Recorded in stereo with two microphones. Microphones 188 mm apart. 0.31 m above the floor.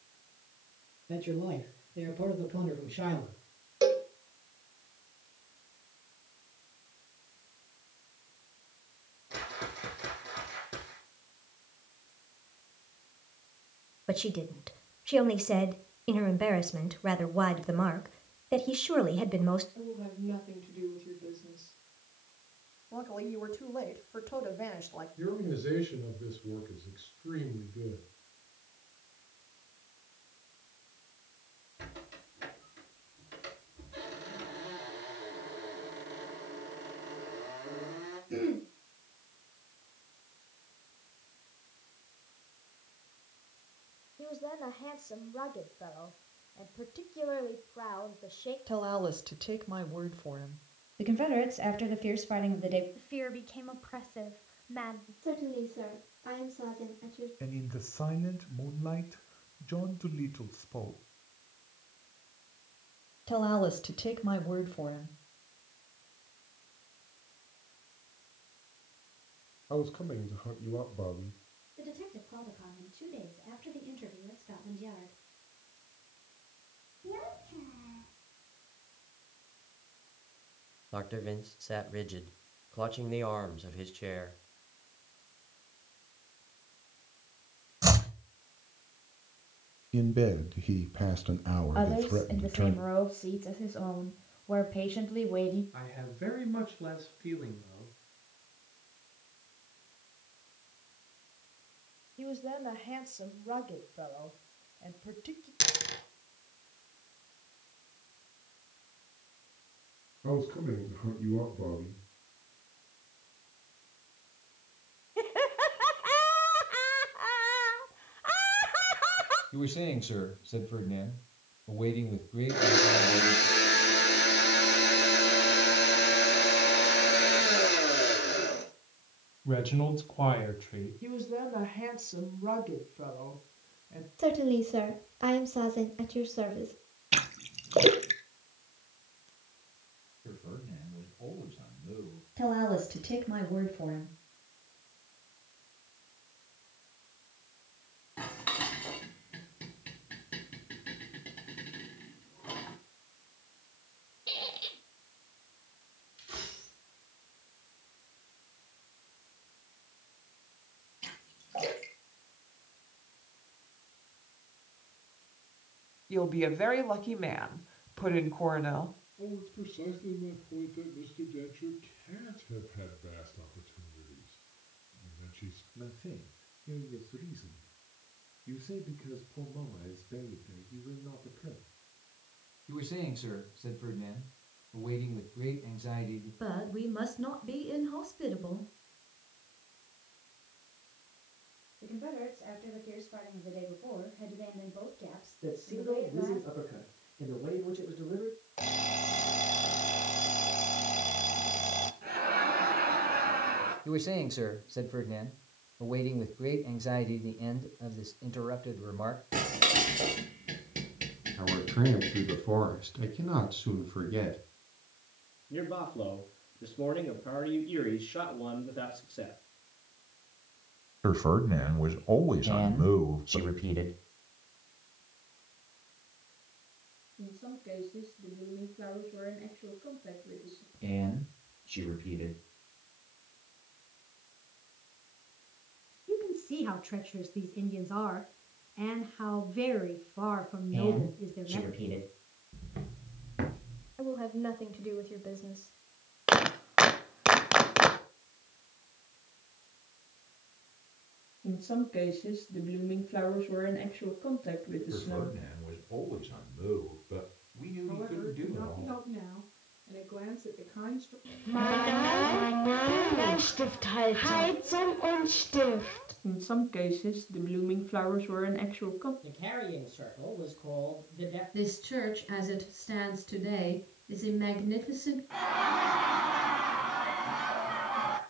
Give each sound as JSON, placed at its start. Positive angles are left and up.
{"t": 1.1, "sound": "a man speaking", "side_deg": -55, "distance_m": 7.5}
{"t": 3.8, "sound": "a cowbell", "side_deg": -20, "distance_m": 1.2}
{"t": 9.3, "sound": "a whoosh", "side_deg": -65, "distance_m": 7.0}
{"t": 14.1, "sound": "a woman speaking", "side_deg": -5, "distance_m": 1.4}
{"t": 19.8, "sound": "a woman speaking", "side_deg": -45, "distance_m": 8.0}
{"t": 22.9, "sound": "a woman speaking", "side_deg": 15, "distance_m": 1.7}
{"t": 25.2, "sound": "a man speaking", "side_deg": -75, "distance_m": 5.0}
{"t": 31.8, "sound": "a squeak", "side_deg": -65, "distance_m": 10.0}
{"t": 38.3, "sound": "throat clearing", "side_deg": -55, "distance_m": 4.0}
{"t": 44.2, "sound": "a woman speaking", "side_deg": 20, "distance_m": 1.0}
{"t": 48.7, "sound": "a woman speaking", "side_deg": -25, "distance_m": 1.1}
{"t": 51.0, "sound": "a woman speaking", "side_deg": -40, "distance_m": 1.3}
{"t": 53.0, "sound": "a woman speaking", "side_deg": 5, "distance_m": 1.4}
{"t": 55.2, "sound": "a woman speaking", "side_deg": -65, "distance_m": 9.0}
{"t": 57.4, "sound": "a man speaking", "side_deg": 15, "distance_m": 1.1}
{"t": 63.3, "sound": "a woman speaking", "side_deg": 25, "distance_m": 1.1}
{"t": 69.7, "sound": "a man speaking", "side_deg": 25, "distance_m": 1.1}
{"t": 71.8, "sound": "a woman speaking", "side_deg": -50, "distance_m": 8.5}
{"t": 77.0, "sound": "a child speaking", "side_deg": -70, "distance_m": 2.0}
{"t": 80.9, "sound": "a man speaking", "side_deg": 0, "distance_m": 1.0}
{"t": 87.8, "sound": "chopping", "side_deg": -20, "distance_m": 1.1}
{"t": 89.9, "sound": "a man speaking", "side_deg": -35, "distance_m": 1.0}
{"t": 91.8, "sound": "a woman speaking", "side_deg": 10, "distance_m": 1.2}
{"t": 95.7, "sound": "a man speaking", "side_deg": -65, "distance_m": 5.5}
{"t": 102.2, "sound": "a woman speaking", "side_deg": -40, "distance_m": 1.3}
{"t": 105.6, "sound": "a dropped coin", "side_deg": 70, "distance_m": 0.8}
{"t": 110.2, "sound": "a man speaking", "side_deg": -60, "distance_m": 5.0}
{"t": 115.2, "sound": "laughter", "side_deg": 10, "distance_m": 0.9}
{"t": 119.5, "sound": "a man speaking", "side_deg": 35, "distance_m": 1.7}
{"t": 122.5, "sound": "a blender", "side_deg": 70, "distance_m": 2.5}
{"t": 129.4, "sound": "a man speaking", "side_deg": 30, "distance_m": 1.9}
{"t": 131.0, "sound": "a woman speaking", "side_deg": -45, "distance_m": 2.0}
{"t": 134.2, "sound": "a woman speaking", "side_deg": -35, "distance_m": 1.3}
{"t": 137.1, "sound": "a splash", "side_deg": -35, "distance_m": 0.6}
{"t": 140.2, "sound": "a man speaking", "side_deg": -40, "distance_m": 7.5}
{"t": 142.4, "sound": "a woman speaking", "side_deg": -55, "distance_m": 2.0}
{"t": 148.2, "sound": "dishes clattering", "side_deg": 10, "distance_m": 1.6}
{"t": 154.3, "sound": "a squeak", "side_deg": 20, "distance_m": 1.0}
{"t": 156.2, "sound": "a dropped coin", "side_deg": -25, "distance_m": 4.5}
{"t": 161.0, "sound": "a splash", "side_deg": -40, "distance_m": 6.0}
{"t": 166.1, "sound": "a woman speaking", "side_deg": 5, "distance_m": 1.7}
{"t": 169.2, "sound": "a man speaking", "side_deg": 40, "distance_m": 4.0}
{"t": 175.8, "sound": "a man speaking", "side_deg": 5, "distance_m": 3.5}
{"t": 182.7, "sound": "a man speaking", "side_deg": -25, "distance_m": 3.0}
{"t": 186.4, "sound": "a woman speaking", "side_deg": 0, "distance_m": 3.0}
{"t": 191.8, "sound": "a woman speaking", "side_deg": -65, "distance_m": 10.0}
{"t": 195.4, "sound": "a man speaking", "side_deg": -65, "distance_m": 9.0}
{"t": 198.6, "sound": "an alarm clock", "side_deg": 40, "distance_m": 0.7}
{"t": 202.0, "sound": "laughter", "side_deg": -55, "distance_m": 3.5}
{"t": 203.8, "sound": "a man speaking", "side_deg": -20, "distance_m": 1.2}
{"t": 209.3, "sound": "dishes clattering", "side_deg": -45, "distance_m": 1.1}
{"t": 211.4, "sound": "a man speaking", "side_deg": -25, "distance_m": 2.5}
{"t": 215.5, "sound": "a man speaking", "side_deg": 25, "distance_m": 4.0}
{"t": 221.0, "sound": "a man speaking", "side_deg": -20, "distance_m": 1.0}
{"t": 222.4, "sound": "a man speaking", "side_deg": -20, "distance_m": 1.3}
{"t": 227.2, "sound": "a woman speaking", "side_deg": -65, "distance_m": 3.5}
{"t": 230.7, "sound": "a man speaking", "side_deg": -30, "distance_m": 4.0}
{"t": 236.1, "sound": "a woman speaking", "side_deg": -5, "distance_m": 3.0}
{"t": 240.7, "sound": "a man speaking", "side_deg": -40, "distance_m": 7.5}
{"t": 242.5, "sound": "footsteps", "side_deg": -75, "distance_m": 4.5}
{"t": 244.0, "sound": "a woman speaking", "side_deg": -10, "distance_m": 1.2}
{"t": 246.3, "sound": "a clap", "side_deg": -5, "distance_m": 0.8}
{"t": 251.4, "sound": "a woman speaking", "side_deg": 55, "distance_m": 2.5}
{"t": 254.9, "sound": "a man speaking", "side_deg": -75, "distance_m": 6.0}
{"t": 257.9, "sound": "a woman speaking", "side_deg": -65, "distance_m": 6.5}
{"t": 261.2, "sound": "a cupboard door", "side_deg": 10, "distance_m": 1.4}
{"t": 266.2, "sound": "a woman speaking", "side_deg": 10, "distance_m": 2.0}
{"t": 269.2, "sound": "a man speaking", "side_deg": -25, "distance_m": 5.5}
{"t": 271.5, "sound": "a woman speaking", "side_deg": -70, "distance_m": 4.5}
{"t": 275.3, "sound": "laughter", "side_deg": 0, "distance_m": 2.5}